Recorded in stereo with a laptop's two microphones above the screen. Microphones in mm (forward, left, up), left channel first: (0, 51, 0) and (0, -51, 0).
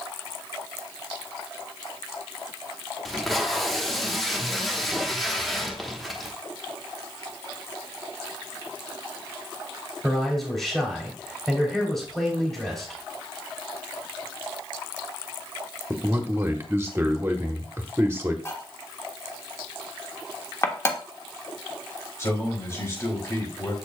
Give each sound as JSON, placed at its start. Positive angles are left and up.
{"t": 3.0, "sound": "tape being pulled", "side_deg": 0, "distance_m": 1.0}
{"t": 10.0, "sound": "a man speaking", "side_deg": 0, "distance_m": 3.0}
{"t": 15.9, "sound": "a man speaking", "side_deg": -25, "distance_m": 1.0}
{"t": 18.4, "sound": "cutlery clinking", "side_deg": 25, "distance_m": 1.3}
{"t": 22.2, "sound": "a man speaking", "side_deg": 30, "distance_m": 3.5}